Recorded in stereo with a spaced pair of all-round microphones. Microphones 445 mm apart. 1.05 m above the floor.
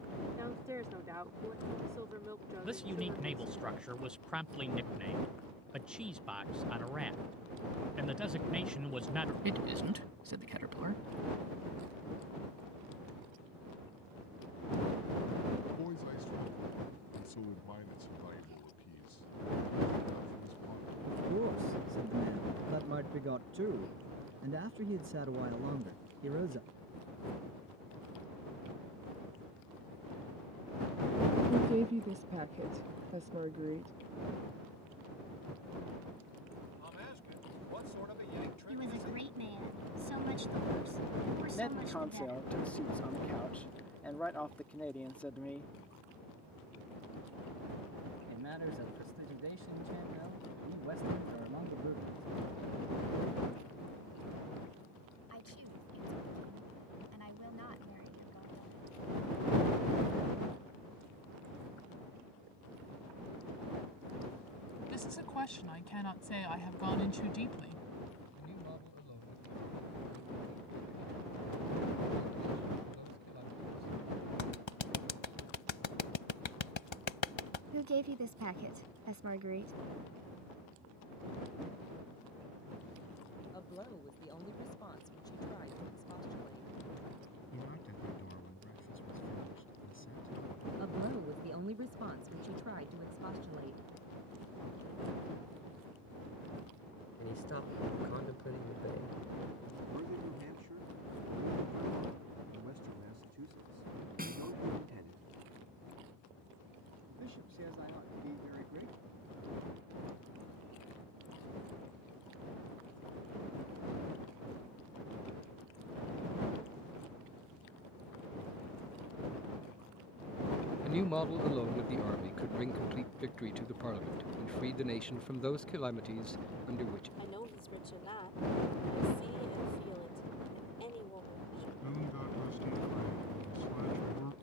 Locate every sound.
0.4 s a woman speaking: 5° right (ahead or behind)
2.6 s a man speaking: centre (ahead or behind)
9.4 s a man speaking: 50° right (ahead or behind)
15.7 s a man speaking: 65° left (ahead or behind)
21.1 s a man speaking: 30° right (ahead or behind)
31.5 s a woman speaking: 15° right (ahead or behind)
36.8 s a man speaking: 85° left
38.7 s a woman speaking: 60° right (ahead or behind)
41.5 s a man speaking: 5° left (ahead or behind)
48.3 s a man speaking: 70° right (ahead or behind)
55.3 s a woman speaking: 50° right (ahead or behind)
64.9 s a woman speaking: 65° left (ahead or behind)
68.4 s a man speaking: 70° left (ahead or behind)
74.4 s a clap: 80° left
77.7 s a woman speaking: 40° right (ahead or behind)
83.5 s a woman speaking: 10° left (ahead or behind)
87.5 s a man speaking: 25° left (ahead or behind)
90.8 s a woman speaking: 35° right (ahead or behind)
97.2 s a man speaking: 30° left (ahead or behind)
99.9 s a man speaking: 50° right (ahead or behind)
104.2 s a snare drum: 20° right (ahead or behind)
107.1 s a man speaking: 50° right (ahead or behind)
120.8 s a man speaking: centre (ahead or behind)
127.2 s a woman speaking: 10° left (ahead or behind)
131.8 s a man speaking: 45° left (ahead or behind)